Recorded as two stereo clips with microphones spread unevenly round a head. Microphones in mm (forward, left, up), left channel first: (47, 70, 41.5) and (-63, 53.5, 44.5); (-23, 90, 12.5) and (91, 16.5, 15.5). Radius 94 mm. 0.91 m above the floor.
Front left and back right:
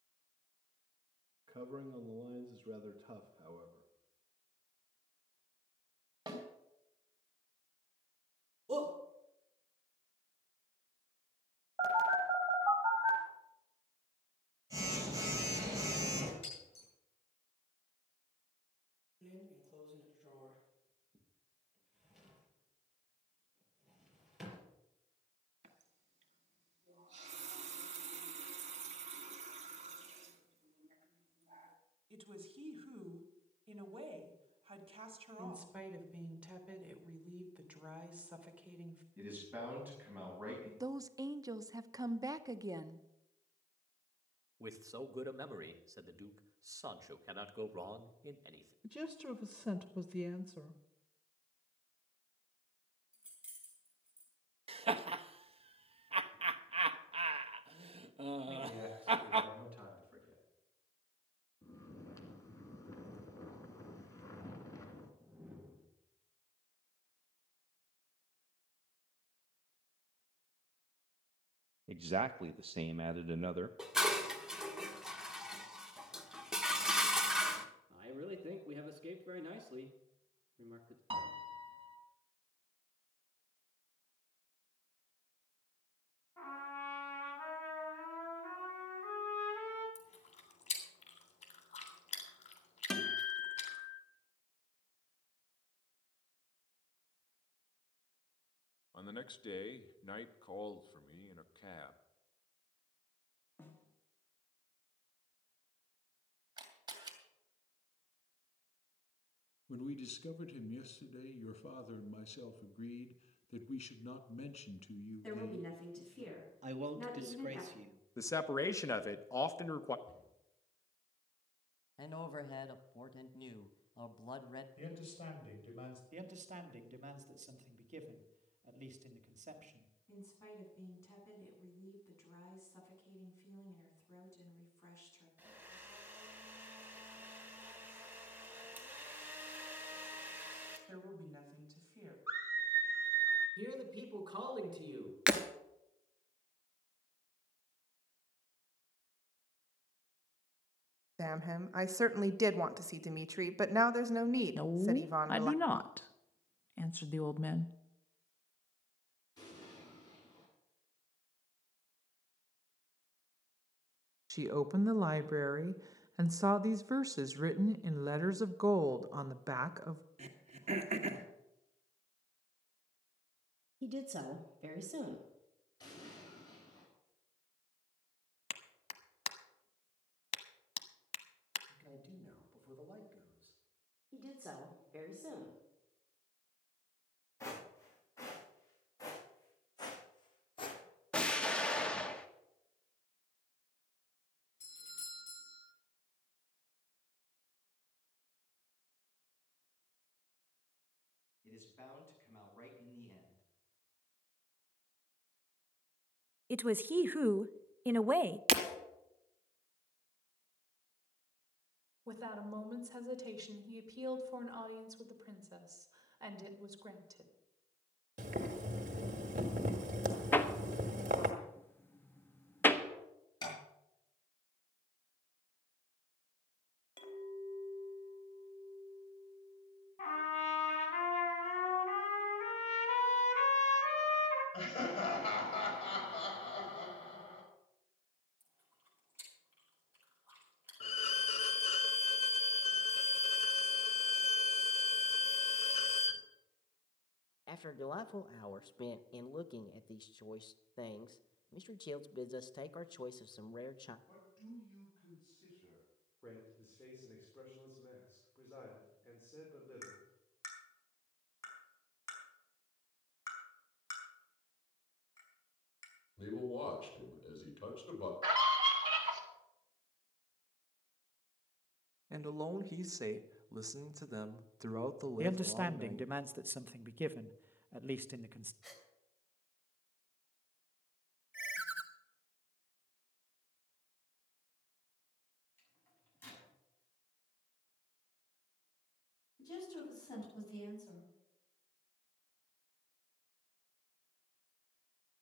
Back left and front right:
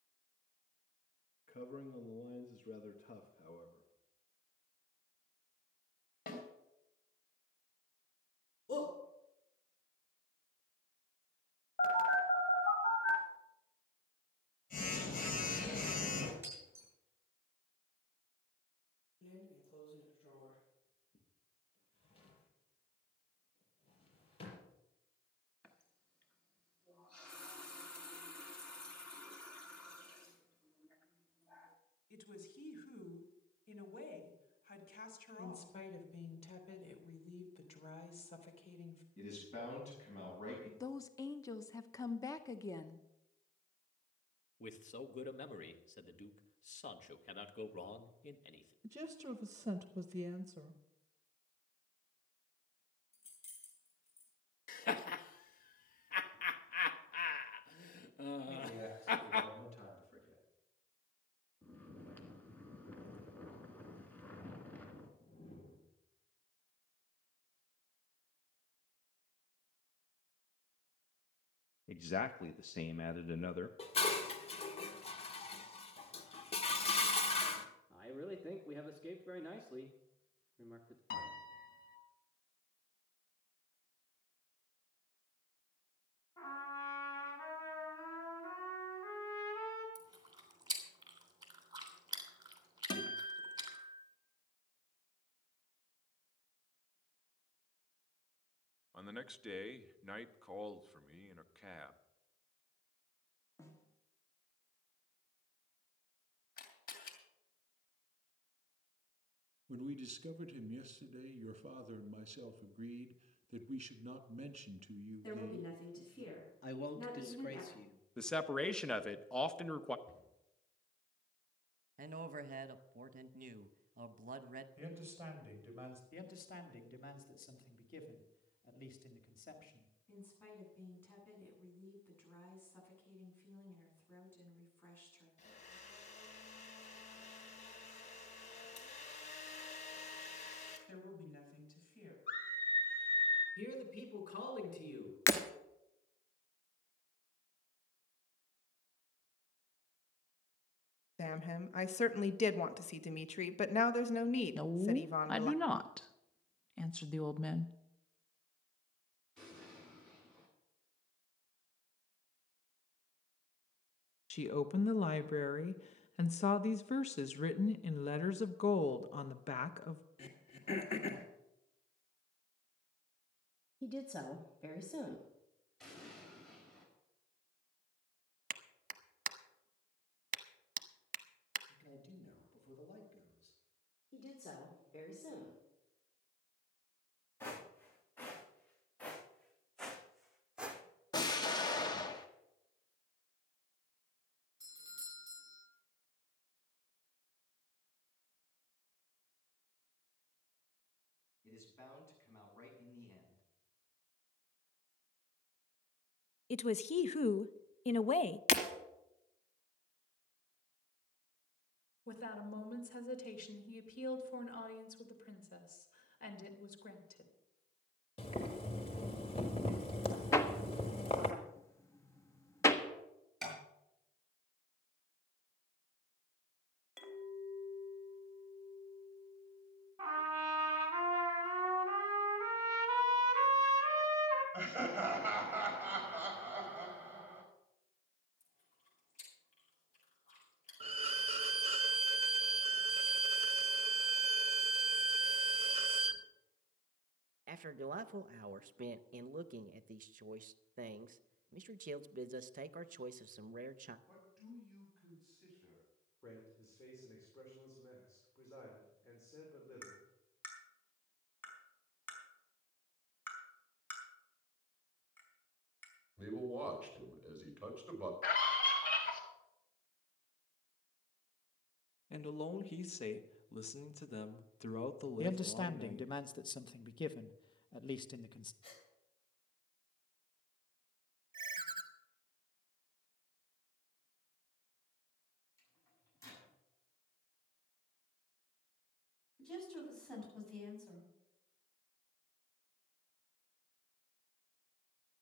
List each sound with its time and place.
1.5 s a man speaking: 150° left, 1.3 m
6.3 s a snare drum: 135° left, 3.5 m
8.7 s a shout: 145° left, 2.5 m
11.8 s a phone buzzing: 130° left, 6 m
16.4 s breaking glass: 40° left, 9 m
19.2 s a drawer: 100° left, 5.5 m
25.6 s a running tap: 125° right, 1.3 m
32.1 s a woman speaking: 150° left, 3 m
35.4 s a woman speaking: 110° left, 3.5 m
39.2 s a man speaking: 115° left, 6 m
40.8 s a woman speaking: 175° left, 0.7 m
44.6 s a man speaking: 130° left, 1.4 m
48.8 s a woman speaking: 95° right, 0.7 m
53.1 s keys jangling: 105° left, 6 m
54.7 s laughter: 155° left, 1.0 m
58.5 s a man speaking: 110° left, 8 m
61.6 s snoring: 70° left, 2.5 m
65.2 s a whoosh: 110° left, 1.9 m
71.9 s a man speaking: 160° left, 0.5 m
73.8 s dishes clattering: 105° left, 1.6 m
77.9 s a man speaking: 130° right, 1.5 m
81.1 s a piano: 145° left, 3 m
86.4 s a trumpet: 80° left, 4.5 m
90.0 s chewing: 25° left, 3 m
92.9 s a guitar: 95° left, 2 m
98.9 s a man speaking: 55° left, 1.0 m
103.6 s a snare drum: 80° left, 2 m
106.6 s a camera shutter: 140° left, 2.5 m
109.7 s a man speaking: 5° left, 1.4 m
115.2 s a woman speaking: 90° left, 8 m
116.6 s a man speaking: straight behind, 1.2 m
118.2 s a man speaking: 65° left, 0.8 m
120.1 s a cupboard door: 55° left, 9.5 m
122.0 s a man speaking: 40° right, 0.7 m
124.8 s a man speaking: 40° left, 5 m
126.1 s a man speaking: 175° right, 1.8 m
130.1 s a woman speaking: 70° left, 9 m
135.4 s a blender: 115° left, 3 m
140.9 s a woman speaking: 125° left, 6.5 m
142.3 s a scream: 125° left, 5 m
143.6 s a man speaking: 135° left, 4.5 m
145.3 s breaking glass: 130° left, 0.9 m
151.2 s a woman speaking: 130° left, 0.8 m
154.6 s a woman speaking: 70° left, 0.6 m
159.4 s an explosion: 65° left, 10 m
164.3 s a woman speaking: 130° left, 0.6 m
170.2 s throat clearing: 170° right, 1.5 m
173.8 s a woman speaking: 130° right, 1.1 m
175.8 s an explosion: 60° left, 6.5 m
178.5 s a clap: 20° right, 0.8 m
181.7 s a man speaking: 115° left, 6 m
184.1 s a woman speaking: 110° left, 3 m
187.4 s footsteps: 75° left, 5.5 m; by 190.8 s 45° left, 1.9 m
191.1 s an explosion: 90° left, 1.6 m
194.6 s a doorbell: 30° left, 9.5 m
201.4 s a man speaking: 75° left, 7 m
206.5 s a woman speaking: 115° left, 0.6 m
208.5 s breaking glass: straight behind, 1.1 m
212.1 s a woman speaking: 130° left, 3 m
218.2 s boiling: 150° right, 1.3 m
220.3 s hammering: 80° left, 1.3 m
223.4 s tapping: 60° left, 6.5 m
227.0 s a clink: 55° left, 3 m
230.0 s a trumpet: 25° left, 3 m
234.5 s laughter: 40° left, 6 m
238.4 s chewing: 120° left, 7 m
240.8 s a violin: 5° left, 1.0 m
247.5 s a man speaking: 40° right, 0.5 m
254.1 s a man speaking: 55° left, 5.5 m
256.2 s a man speaking: 80° left, 3.5 m
259.8 s tapping: 70° left, 4.5 m
266.2 s a man speaking: 45° left, 5 m
268.2 s a scream: 140° left, 2 m
272.1 s a man speaking: 135° left, 1.1 m
275.2 s a man speaking: 125° left, 0.8 m
278.6 s a gasp: 100° left, 3.5 m
281.3 s a ringtone: 95° right, 0.7 m
285.6 s a microwave: 80° left, 8 m
289.4 s a woman speaking: 60° left, 8 m